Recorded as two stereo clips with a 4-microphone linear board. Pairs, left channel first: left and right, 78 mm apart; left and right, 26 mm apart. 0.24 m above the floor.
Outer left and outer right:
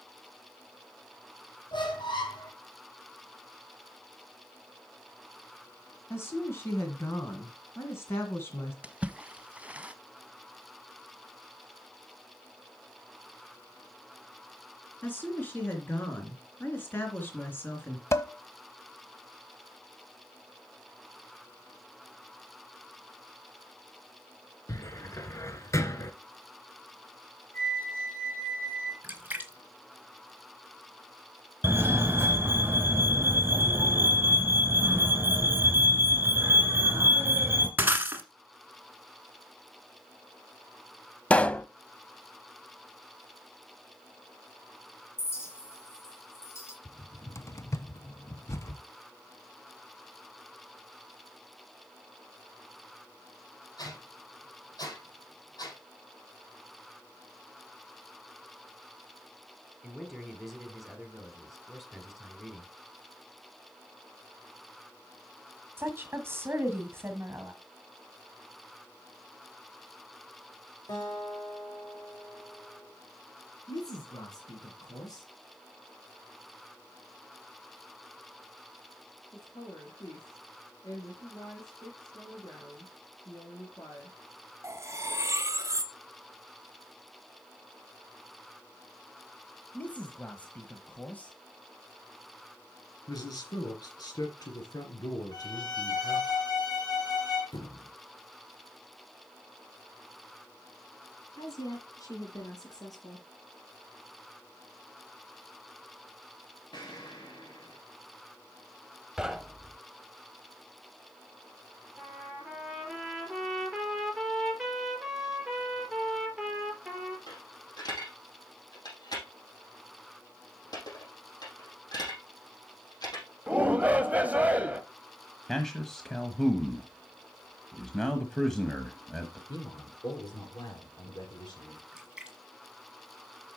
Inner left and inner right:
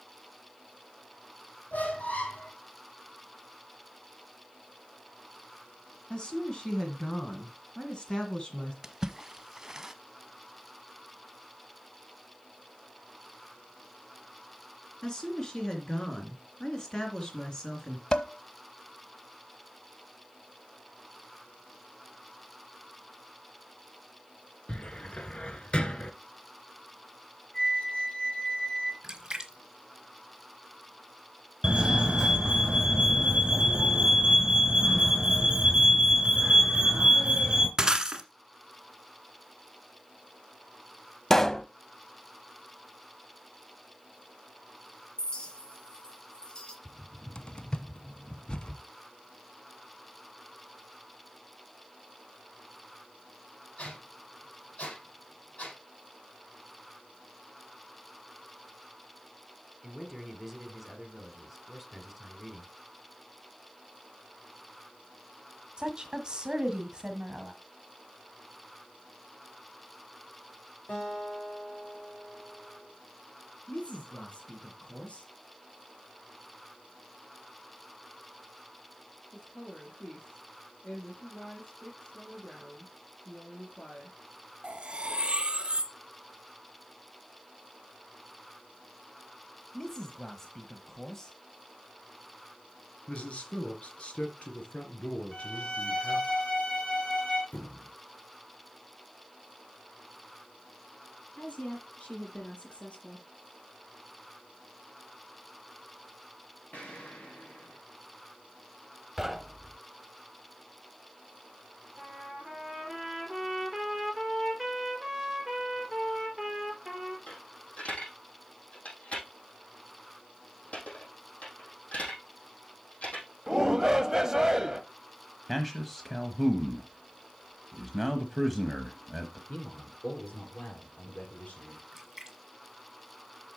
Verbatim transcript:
As soon as she had gone, I established my... As soon as she had gone, I established myself in... In winter, he visited his other villages, or spent his time reading. Such absurdity, said Morella. Missus Grosbeak, of course. The color increased, and with his eyes fixed on the ground, he only replied, Missus Grosbeak, of course. Missus Phillips stepped to the front door to meet the half... As yet, she had been unsuccessful. Cassius Calhoun is now the prisoner at the... Meanwhile, all was not well on the revolutionary.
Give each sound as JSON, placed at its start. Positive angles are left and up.
{"t": 1.7, "sound": "a squeak", "side_deg": 80, "distance_m": 1.8}
{"t": 6.1, "sound": "a woman speaking", "side_deg": 30, "distance_m": 2.0}
{"t": 8.8, "sound": "a splash", "side_deg": -20, "distance_m": 0.6}
{"t": 15.0, "sound": "a woman speaking", "side_deg": 25, "distance_m": 3.0}
{"t": 18.1, "sound": "dishes clattering", "side_deg": 35, "distance_m": 1.0}
{"t": 24.7, "sound": "a cupboard door", "side_deg": 40, "distance_m": 1.0}
{"t": 27.5, "sound": "a flute", "side_deg": 40, "distance_m": 5.0}
{"t": 29.0, "sound": "a splash", "side_deg": -25, "distance_m": 1.3}
{"t": 31.6, "sound": "a fire alarm", "side_deg": -30, "distance_m": 2.0}
{"t": 37.8, "sound": "breaking glass", "side_deg": -30, "distance_m": 1.1}
{"t": 41.3, "sound": "a pop", "side_deg": 15, "distance_m": 0.6}
{"t": 45.2, "sound": "a clink", "side_deg": 35, "distance_m": 2.5}
{"t": 46.9, "sound": "a cupboard door", "side_deg": 40, "distance_m": 0.7}
{"t": 53.8, "sound": "a whoosh", "side_deg": 60, "distance_m": 6.5}
{"t": 59.8, "sound": "a man speaking", "side_deg": 0, "distance_m": 1.9}
{"t": 65.8, "sound": "a woman speaking", "side_deg": -30, "distance_m": 1.8}
{"t": 70.9, "sound": "a guitar", "side_deg": 55, "distance_m": 4.0}
{"t": 73.7, "sound": "a man speaking", "side_deg": 55, "distance_m": 3.0}
{"t": 79.3, "sound": "a woman speaking", "side_deg": 60, "distance_m": 4.5}
{"t": 84.6, "sound": "cutlery clinking", "side_deg": -40, "distance_m": 0.9}
{"t": 89.7, "sound": "a man speaking", "side_deg": 20, "distance_m": 1.2}
{"t": 93.1, "sound": "a man speaking", "side_deg": 55, "distance_m": 3.5}
{"t": 95.3, "sound": "a violin", "side_deg": 60, "distance_m": 5.5}
{"t": 97.5, "sound": "a squeak", "side_deg": 70, "distance_m": 2.0}
{"t": 101.4, "sound": "a woman speaking", "side_deg": 55, "distance_m": 5.0}
{"t": 106.7, "sound": "an explosion", "side_deg": 80, "distance_m": 4.5}
{"t": 109.2, "sound": "knocking", "side_deg": -10, "distance_m": 0.7}
{"t": 112.0, "sound": "a trumpet", "side_deg": -5, "distance_m": 4.0}
{"t": 117.3, "sound": "a dropped coin", "side_deg": 55, "distance_m": 5.0}
{"t": 123.5, "sound": "a shout", "side_deg": -20, "distance_m": 1.0}
{"t": 125.5, "sound": "a man speaking", "side_deg": 5, "distance_m": 1.1}
{"t": 129.5, "sound": "a man speaking", "side_deg": 65, "distance_m": 5.0}
{"t": 131.9, "sound": "a splash", "side_deg": -10, "distance_m": 1.5}